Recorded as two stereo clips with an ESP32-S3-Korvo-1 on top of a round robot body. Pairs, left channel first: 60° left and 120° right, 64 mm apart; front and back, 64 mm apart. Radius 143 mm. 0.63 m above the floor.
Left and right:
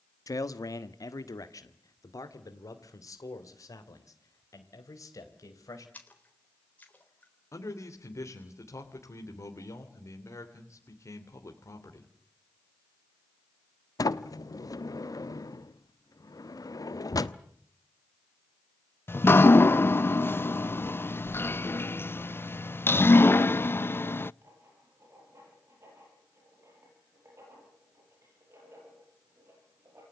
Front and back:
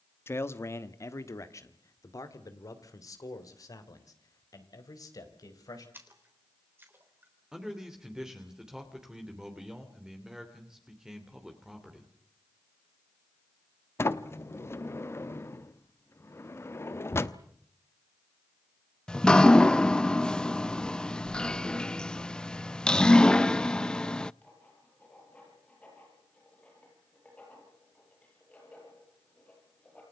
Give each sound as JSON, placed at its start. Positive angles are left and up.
{"t": 0.3, "sound": "a man speaking", "azimuth_deg": 45, "distance_m": 1.3}
{"t": 5.9, "sound": "a splash", "azimuth_deg": 125, "distance_m": 4.0}
{"t": 7.5, "sound": "a man speaking", "azimuth_deg": 100, "distance_m": 3.0}
{"t": 14.0, "sound": "a sliding door", "azimuth_deg": 45, "distance_m": 1.2}
{"t": 19.1, "sound": "dripping", "azimuth_deg": 70, "distance_m": 0.6}
{"t": 24.4, "sound": "writing", "azimuth_deg": -70, "distance_m": 8.5}